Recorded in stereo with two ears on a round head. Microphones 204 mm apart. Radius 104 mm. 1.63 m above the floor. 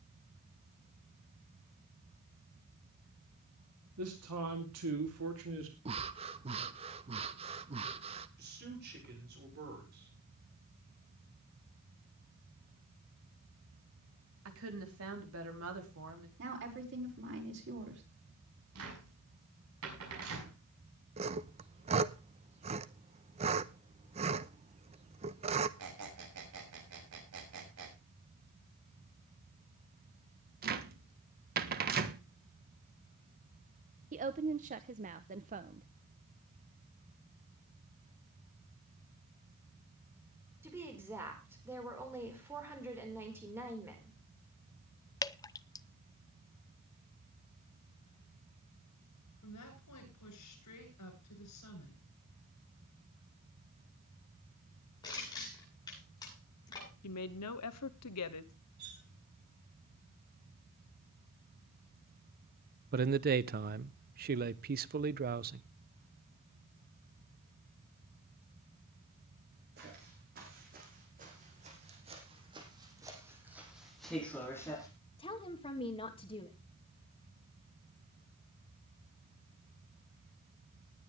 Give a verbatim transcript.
This time, too, fortune is stew chickens or birds. I couldn't have found a better mother for him. Now everything of mine is yours. He opened and shut his mouth and foamed. To be exact, there were only four hundred ninety-nine men. From that point, push straight up to the summit. He made no effort to get it. But in the daytime, she lay peacefully drowsing. Hey, Clarissa. Tell him from me not to do it.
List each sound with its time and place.
4.0 s a man speaking: 65° right (ahead or behind), 3 m
5.8 s breathing: 25° right (ahead or behind), 1.0 m
8.4 s a man speaking: 45° right (ahead or behind), 7 m
14.4 s a woman speaking: 60° right (ahead or behind), 3.5 m
16.4 s a woman speaking: 60° right (ahead or behind), 6 m
18.8 s a cupboard door: 65° right (ahead or behind), 6.5 m
21.2 s sawing: 30° right (ahead or behind), 0.8 m
25.8 s a squeak: 70° right (ahead or behind), 6.5 m
30.6 s a cupboard door: 45° right (ahead or behind), 1.5 m
34.1 s a woman speaking: 35° right (ahead or behind), 0.8 m
40.6 s a woman speaking: 10° right (ahead or behind), 4.5 m
45.2 s dripping: 15° left (ahead or behind), 0.5 m
49.4 s a woman speaking: 80° left, 8.5 m
55.0 s crushing: 20° left (ahead or behind), 9 m
57.0 s a woman speaking: 70° left (ahead or behind), 1.0 m
58.8 s cutlery clinking: 50° right (ahead or behind), 7 m
62.9 s a man speaking: 40° right (ahead or behind), 0.7 m
69.8 s footsteps: 45° right (ahead or behind), 6.5 m; by 74.9 s 15° left (ahead or behind), 3.5 m
75.2 s a woman speaking: 25° left (ahead or behind), 1.6 m